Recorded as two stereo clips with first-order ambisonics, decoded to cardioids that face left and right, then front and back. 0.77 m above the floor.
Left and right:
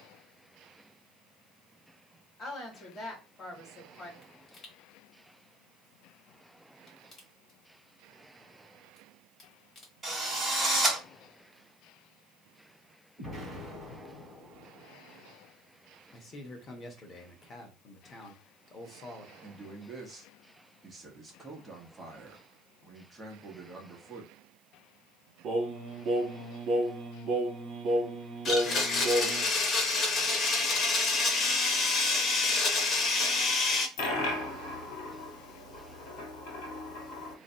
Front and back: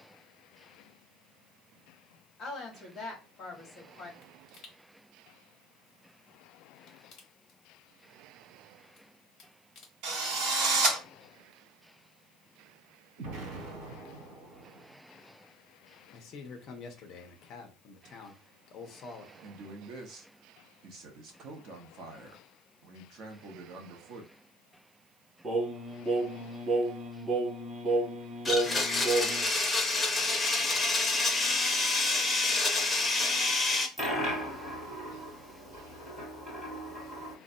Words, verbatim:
I'll answer that, Barbara said quietly. I seen her come yesterday in a cab from the town to Old Solid. And doing this, he set his coat on fire when he trampled it underfoot. Boom, boom, boom, boom, boom, boom, boom.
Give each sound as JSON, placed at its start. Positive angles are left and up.
{"t": 2.4, "sound": "a woman speaking", "azimuth_deg": 40, "distance_m": 1.4}
{"t": 4.2, "sound": "a pop", "azimuth_deg": 45, "distance_m": 1.4}
{"t": 10.0, "sound": "a drill", "azimuth_deg": -175, "distance_m": 1.3}
{"t": 13.2, "sound": "an explosion", "azimuth_deg": 180, "distance_m": 1.4}
{"t": 16.1, "sound": "a man speaking", "azimuth_deg": 35, "distance_m": 0.7}
{"t": 19.4, "sound": "a man speaking", "azimuth_deg": -165, "distance_m": 0.8}
{"t": 25.4, "sound": "singing", "azimuth_deg": -130, "distance_m": 0.7}
{"t": 28.4, "sound": "a blender", "azimuth_deg": 70, "distance_m": 0.5}
{"t": 34.0, "sound": "a dropped coin", "azimuth_deg": 95, "distance_m": 1.6}